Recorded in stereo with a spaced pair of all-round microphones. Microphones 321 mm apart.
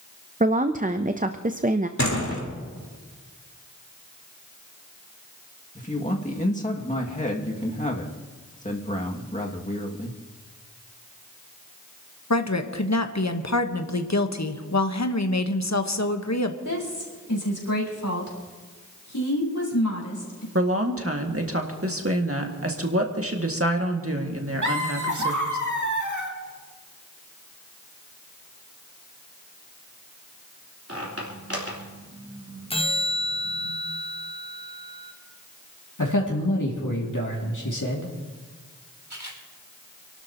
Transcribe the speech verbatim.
For a long time, they talked this way and that. If you want the inside of my head, you can have it, said Brown, rather wearily. Frederick could not be unpardonably guilty, while Henry made himself so agreeable. This is his great fault. He was modest. For a long time, they talked this way and that as to what they should decide on doing in their unhappy circumstances. I've got the money for you, darling, she said.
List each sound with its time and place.
0.4 s a woman speaking: 25° right (ahead or behind), 0.6 m
2.0 s a door slam: 65° left (ahead or behind), 3.5 m
5.8 s a man speaking: 25° left (ahead or behind), 1.9 m
12.3 s a woman speaking: 60° left (ahead or behind), 1.1 m
16.6 s a woman speaking: 75° left (ahead or behind), 4.5 m
20.6 s a woman speaking: 45° right (ahead or behind), 1.8 m
24.6 s laughter: 70° right (ahead or behind), 2.5 m
30.9 s a squeak: 50° right (ahead or behind), 3.5 m
32.7 s a bell: 20° left (ahead or behind), 1.0 m
36.0 s a man speaking: 75° left (ahead or behind), 2.5 m
39.1 s a camera shutter: 75° right (ahead or behind), 6 m